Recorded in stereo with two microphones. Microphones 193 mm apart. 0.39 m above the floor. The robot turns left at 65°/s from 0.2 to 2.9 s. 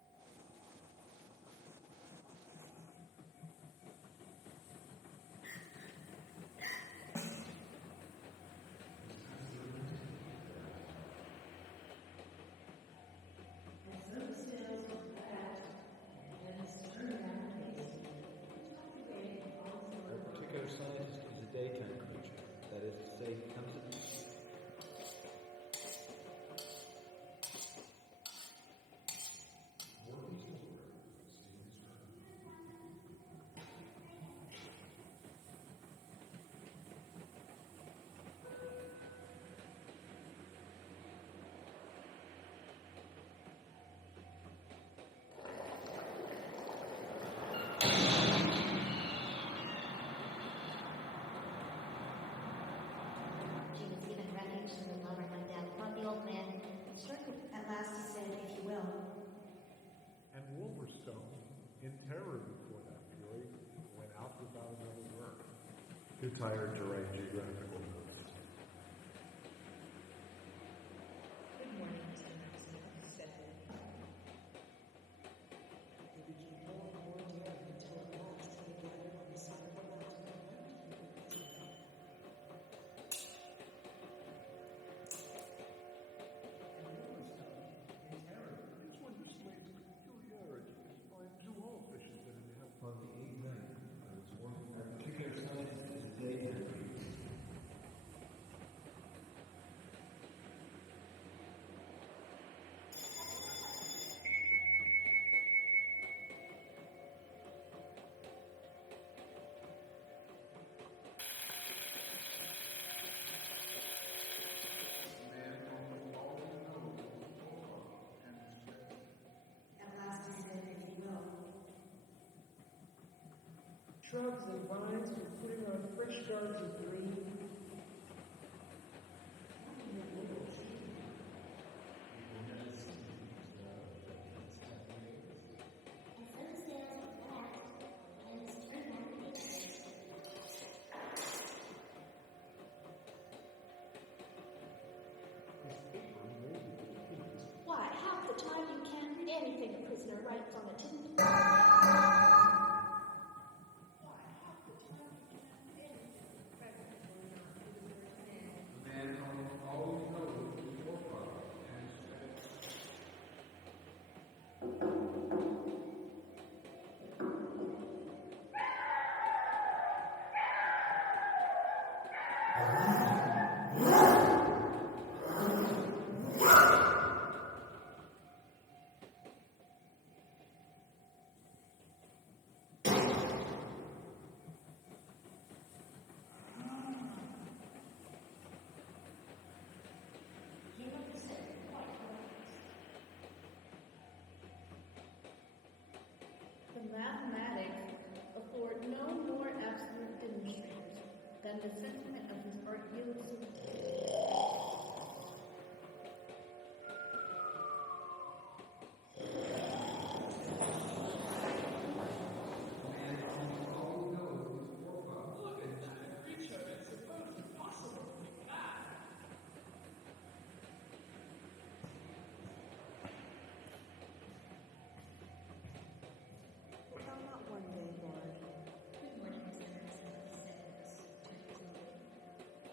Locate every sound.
5.4 s crying: 65° left (ahead or behind), 0.7 m
7.2 s a snare drum: 15° left (ahead or behind), 1.1 m
8.9 s a man speaking: 60° left (ahead or behind), 2.5 m
13.8 s a woman speaking: 55° left (ahead or behind), 3.5 m
20.1 s a man speaking: 30° right (ahead or behind), 0.9 m
23.9 s cutlery clinking: 25° left (ahead or behind), 0.9 m
30.0 s a man speaking: 70° left (ahead or behind), 4.5 m
32.0 s a child speaking: 45° right (ahead or behind), 1.6 m
38.4 s a piano: 55° left (ahead or behind), 2.5 m
45.3 s boiling: 25° left (ahead or behind), 1.2 m
47.2 s a door slam: 30° right (ahead or behind), 1.7 m
53.7 s a woman speaking: 5° right (ahead or behind), 1.5 m
57.5 s a woman speaking: 5° left (ahead or behind), 3 m
60.3 s a man speaking: 10° left (ahead or behind), 0.8 m
66.2 s a man speaking: 10° left (ahead or behind), 0.9 m
71.6 s a woman speaking: 40° left (ahead or behind), 1.1 m
73.7 s a bird: 10° right (ahead or behind), 4.5 m
76.2 s a woman speaking: 30° right (ahead or behind), 1.4 m
81.3 s a microwave: 5° left (ahead or behind), 0.9 m
83.1 s a crack: 15° left (ahead or behind), 1.6 m
86.7 s a man speaking: 20° right (ahead or behind), 2 m
88.7 s a man speaking: 10° left (ahead or behind), 1.0 m
92.8 s a man speaking: 30° right (ahead or behind), 1.1 m
94.7 s a man speaking: 40° right (ahead or behind), 2.5 m
97.0 s an explosion: 55° left (ahead or behind), 1.7 m
102.9 s a bell: 15° left (ahead or behind), 1.0 m
104.2 s an alarm: 50° right (ahead or behind), 4.5 m
111.2 s frying: 5° left (ahead or behind), 0.6 m
115.2 s a man speaking: 60° left (ahead or behind), 2.0 m
119.8 s a woman speaking: 65° right (ahead or behind), 3.5 m
124.0 s a woman speaking: 40° left (ahead or behind), 1.1 m
129.6 s a man speaking: 65° right (ahead or behind), 4 m
136.2 s a woman speaking: 30° left (ahead or behind), 3.5 m
139.3 s cutlery clinking: 20° left (ahead or behind), 4 m
140.9 s a gunshot: 10° left (ahead or behind), 3 m
145.6 s a man speaking: 20° left (ahead or behind), 0.9 m
147.7 s a woman speaking: 30° left (ahead or behind), 1.3 m
151.2 s an alarm: 55° left (ahead or behind), 1.3 m
154.0 s a woman speaking: 40° left (ahead or behind), 1.8 m
156.6 s a woman speaking: 50° right (ahead or behind), 1.6 m
158.7 s a man speaking: 30° right (ahead or behind), 4 m
162.4 s scissors: 45° left (ahead or behind), 3.5 m
164.6 s knocking: 65° right (ahead or behind), 1.6 m
168.5 s a dog barking: 10° left (ahead or behind), 2 m
172.6 s a zipper: 45° left (ahead or behind), 4 m
182.8 s breaking glass: 80° right, 3.5 m
186.3 s a blender: 15° left (ahead or behind), 1.3 m
190.6 s a woman speaking: 35° left (ahead or behind), 3.5 m
196.7 s a woman speaking: 45° left (ahead or behind), 1.2 m
203.6 s snoring: 45° left (ahead or behind), 0.7 m
209.2 s footsteps: 75° right (ahead or behind), 1.7 m; by 213.8 s 15° left (ahead or behind), 3.5 m
212.8 s a man speaking: 70° left (ahead or behind), 4 m
215.3 s a woman speaking: 35° right (ahead or behind), 1.8 m
221.8 s footsteps: 15° left (ahead or behind), 1.2 m; by 227.8 s 10° left (ahead or behind), 4.5 m
226.9 s a woman speaking: 15° right (ahead or behind), 0.8 m
229.0 s a woman speaking: 70° left (ahead or behind), 2.5 m